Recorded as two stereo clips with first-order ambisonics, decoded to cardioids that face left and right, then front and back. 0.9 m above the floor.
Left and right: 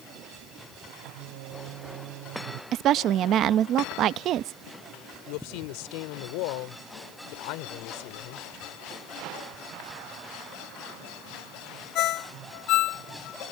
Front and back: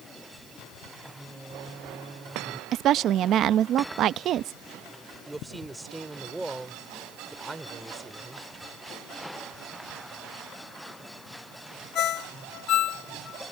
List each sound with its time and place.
1.1 s singing: 95° right
2.7 s a woman speaking: 135° right
5.3 s a woman speaking: 100° left
11.9 s a ringtone: 50° left